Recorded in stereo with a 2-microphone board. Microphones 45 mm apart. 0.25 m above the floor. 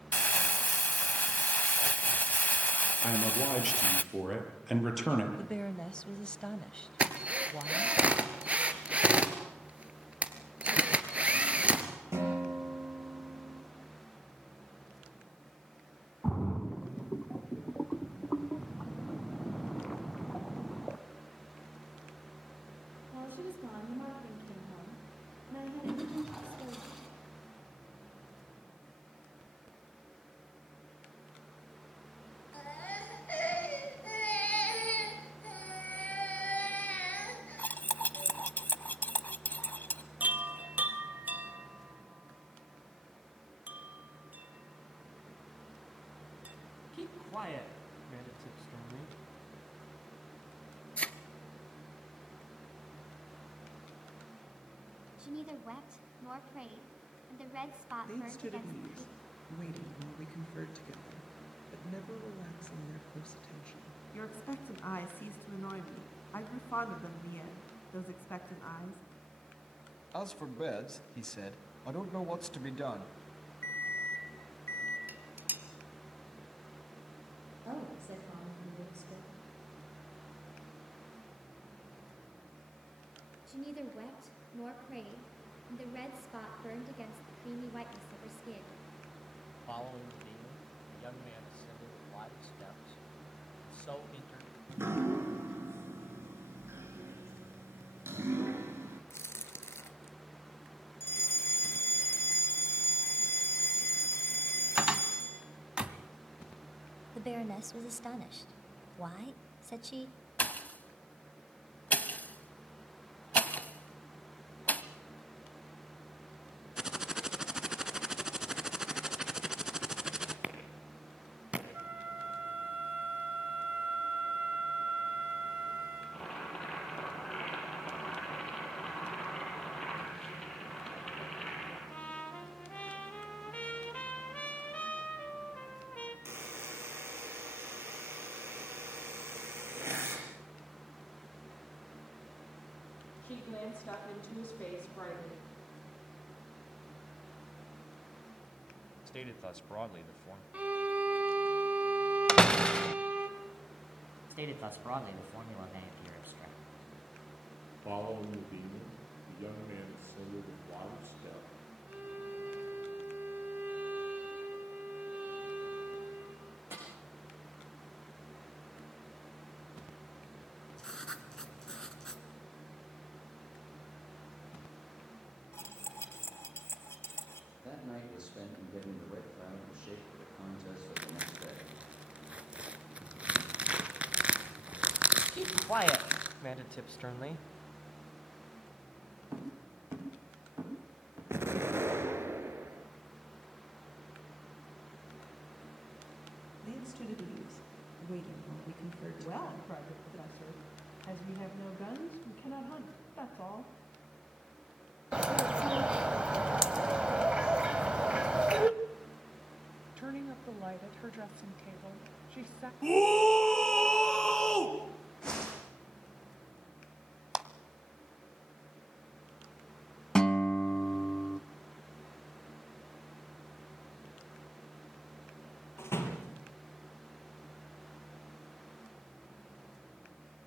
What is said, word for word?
I am obliged to you for it, and return it. The Baroness was astonished. Why? Quiet, commanded Tip sternly. She neither wept nor prayed, and the red spot they burnt stood against amused, waiting while we conferred together, but never relaxing their close attention. Your expectant eyes ceased to annoy me. I grew fond of them in the end, those expectant eyes. As for beds, he said, I don't know what's to be done. Oh, said Holland in a whisper. She neither wept nor prayed, and the red spot burned against the creamy whiteness of her skin. Following the beam, the young man ascended the wide steps, and so entered. The Baroness was astonished. Why? Said she. He glanced up into his face brightly. Stated thus broadly, the form. Stated thus broadly, the formula may appear abstract. Following the beam, the young man ascended a wide step. That night was spent in getting the right crowd to shape for the contest of the next day. Keep quiet, commanded Tip sternly. They had stood at ease, waiting while we conferred. Well, cried the professor, as we have no guns, we cannot hunt. That's all. Turning up the light at her dressing table, she sat. Ooh!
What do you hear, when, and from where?
0.1 s crumpling: 45° left (ahead or behind), 0.8 m
3.0 s a man speaking: centre (ahead or behind), 4.5 m
5.4 s a woman speaking: 20° left (ahead or behind), 1.0 m
7.0 s a drill: 30° right (ahead or behind), 1.8 m
12.1 s a guitar: 80° right, 7.5 m
16.2 s a splash: 15° left (ahead or behind), 1.1 m
23.1 s a woman speaking: 50° right (ahead or behind), 6.5 m
25.8 s a toilet flushing: 5° right (ahead or behind), 8.5 m
32.5 s a baby crying: 35° left (ahead or behind), 3.5 m
37.6 s cutlery clinking: 45° left (ahead or behind), 0.9 m
40.2 s a chime: 35° right (ahead or behind), 1.4 m
46.9 s a man speaking: 5° left (ahead or behind), 1.9 m
51.0 s a thud: 30° left (ahead or behind), 0.7 m
55.2 s a woman speaking: 20° right (ahead or behind), 2 m
58.0 s a woman speaking: 20° left (ahead or behind), 3.5 m
64.1 s a woman speaking: 50° left (ahead or behind), 2.5 m
70.1 s a man speaking: 10° left (ahead or behind), 1.6 m
73.6 s an alarm clock: 60° left (ahead or behind), 1.9 m
75.1 s dishes clattering: 50° right (ahead or behind), 1.4 m
77.7 s a woman speaking: 75° right (ahead or behind), 7.5 m
83.5 s a woman speaking: 5° right (ahead or behind), 4.5 m
89.7 s a man speaking: 25° left (ahead or behind), 1.7 m
94.7 s dripping: 75° right (ahead or behind), 3 m
99.1 s a crack: 75° left (ahead or behind), 1.1 m
101.0 s a fire alarm: 65° left (ahead or behind), 5 m
104.8 s a cupboard door: 25° right (ahead or behind), 1.5 m
107.2 s a woman speaking: centre (ahead or behind), 1.3 m
110.4 s a pop: 40° left (ahead or behind), 1.3 m
116.8 s typing on a keyboard: 15° right (ahead or behind), 1.3 m
120.4 s a clap: 30° right (ahead or behind), 2 m
121.7 s a flute: 40° right (ahead or behind), 4.5 m
126.0 s boiling: 15° left (ahead or behind), 9 m
131.9 s a trumpet: 30° left (ahead or behind), 2.5 m
136.2 s a buzzer: 70° right (ahead or behind), 7.5 m
143.2 s a woman speaking: 35° left (ahead or behind), 8.5 m
149.1 s a man speaking: 15° left (ahead or behind), 1.4 m
150.5 s a violin: 35° right (ahead or behind), 1.7 m
152.3 s a door slam: 20° left (ahead or behind), 0.6 m
154.3 s a man speaking: 50° right (ahead or behind), 2.5 m
157.8 s a man speaking: 70° right (ahead or behind), 6 m
161.9 s a violin: 45° right (ahead or behind), 3.5 m
166.7 s a snare drum: 65° right (ahead or behind), 9 m
170.8 s writing: 15° left (ahead or behind), 2.5 m
175.5 s cutlery clinking: 70° left (ahead or behind), 3 m
177.6 s a man speaking: 20° right (ahead or behind), 9.5 m
181.0 s tearing paper: 30° right (ahead or behind), 1.1 m
185.3 s a man speaking: 25° left (ahead or behind), 1.3 m
189.3 s footsteps: 80° right, 6.5 m; by 191.2 s 70° right (ahead or behind), 7.5 m
191.3 s an explosion: 75° right (ahead or behind), 1.8 m
196.6 s a woman speaking: 10° right (ahead or behind), 6.5 m
199.2 s a woman speaking: 35° left (ahead or behind), 2 m
205.1 s a bird: 25° right (ahead or behind), 1.0 m
210.0 s a woman speaking: 25° right (ahead or behind), 1.1 m
212.8 s a scream: 15° left (ahead or behind), 2.5 m
215.2 s a whoosh: 20° left (ahead or behind), 6.5 m
217.3 s a clap: 15° right (ahead or behind), 1.1 m
220.2 s a guitar: 20° left (ahead or behind), 1.0 m
225.8 s a door slam: 70° left (ahead or behind), 4 m